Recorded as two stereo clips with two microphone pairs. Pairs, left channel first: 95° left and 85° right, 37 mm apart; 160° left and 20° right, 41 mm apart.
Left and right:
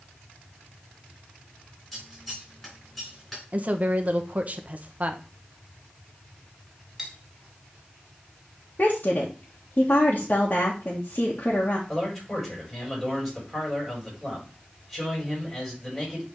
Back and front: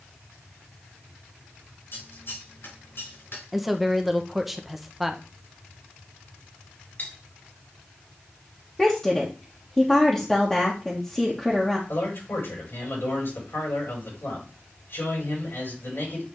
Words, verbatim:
And so very little courtship has survived. Chris did it. He fired a spell back and see the critter rough. A large portrait of him adorns the parlor of the club, showing him as the naked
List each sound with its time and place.
1.9 s scissors: straight behind, 4 m
3.5 s a woman speaking: 105° right, 0.8 m
7.0 s cutlery clinking: 165° right, 2.0 m
8.8 s a woman speaking: 85° left, 1.2 m
11.9 s a man speaking: 175° left, 5.5 m